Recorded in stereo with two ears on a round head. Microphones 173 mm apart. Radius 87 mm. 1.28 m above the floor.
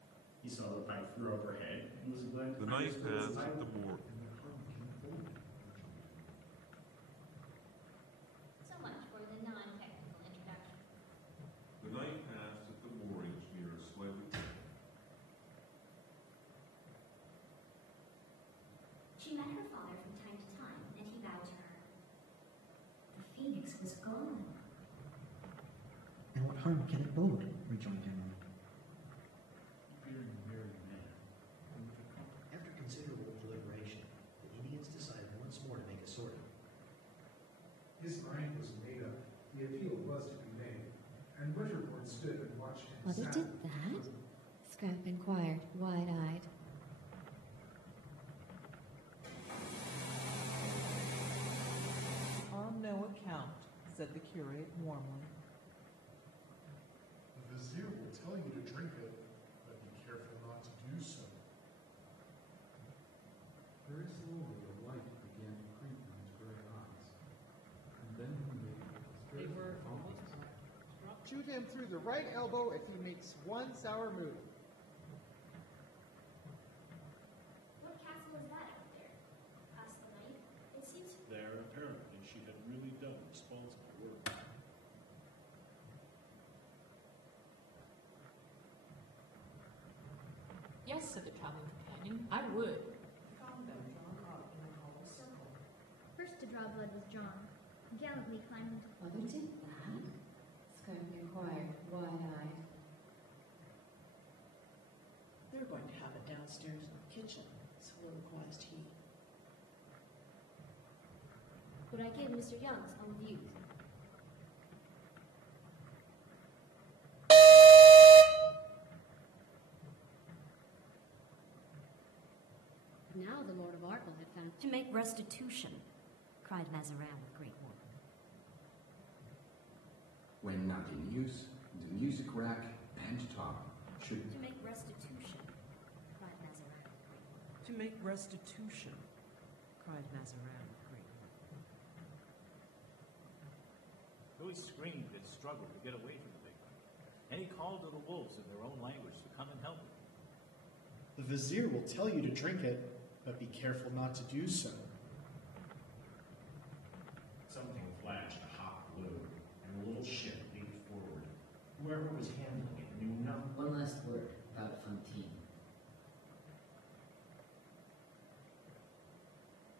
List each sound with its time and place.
0.4 s a man speaking: 85° left, 7.5 m
2.6 s a man speaking: 80° right, 0.7 m
4.1 s a man speaking: 70° left (ahead or behind), 7.5 m
8.7 s a woman speaking: 25° right (ahead or behind), 4.5 m
11.8 s a man speaking: 55° left (ahead or behind), 7.5 m
14.3 s a thud: 15° right (ahead or behind), 1.9 m
19.2 s a woman speaking: 50° left (ahead or behind), 5 m
23.1 s a woman speaking: 85° left, 5.5 m
26.4 s a man speaking: 55° right (ahead or behind), 1.1 m
29.9 s a man speaking: 70° left (ahead or behind), 1.7 m
32.5 s a man speaking: 40° right (ahead or behind), 3.5 m
38.0 s a man speaking: 65° left (ahead or behind), 6 m
43.0 s a woman speaking: 35° right (ahead or behind), 0.8 m
49.2 s a hair dryer: 60° left (ahead or behind), 4 m
52.5 s a woman speaking: 10° left (ahead or behind), 0.8 m
57.4 s a man speaking: 5° left (ahead or behind), 6 m
63.9 s a man speaking: 15° left (ahead or behind), 4 m
69.3 s a man speaking: 45° right (ahead or behind), 1.3 m
71.3 s a woman speaking: 15° left (ahead or behind), 0.9 m
77.8 s a woman speaking: 85° left, 4.5 m
81.3 s a man speaking: 50° right (ahead or behind), 2.0 m
84.3 s a clap: 70° left (ahead or behind), 1.4 m
90.9 s a woman speaking: 25° right (ahead or behind), 1.6 m
93.2 s a woman speaking: 10° left (ahead or behind), 6 m
96.2 s a woman speaking: 55° left (ahead or behind), 0.8 m
99.0 s a woman speaking: 10° right (ahead or behind), 5 m
105.5 s a woman speaking: 45° left (ahead or behind), 2 m
111.9 s a woman speaking: 35° left (ahead or behind), 1.8 m
117.3 s an alarm: 30° right (ahead or behind), 1.2 m
123.1 s a woman speaking: 40° left (ahead or behind), 1.0 m
124.6 s a woman speaking: 80° right, 0.7 m
130.4 s a man speaking: 20° left (ahead or behind), 1.8 m
134.3 s a woman speaking: 50° left (ahead or behind), 1.7 m
137.7 s a woman speaking: 55° right (ahead or behind), 0.7 m
144.4 s a man speaking: 15° left (ahead or behind), 1.2 m
151.2 s a man speaking: 40° left (ahead or behind), 1.6 m
157.5 s a man speaking: 45° left (ahead or behind), 7 m
163.6 s a man speaking: 75° left (ahead or behind), 7 m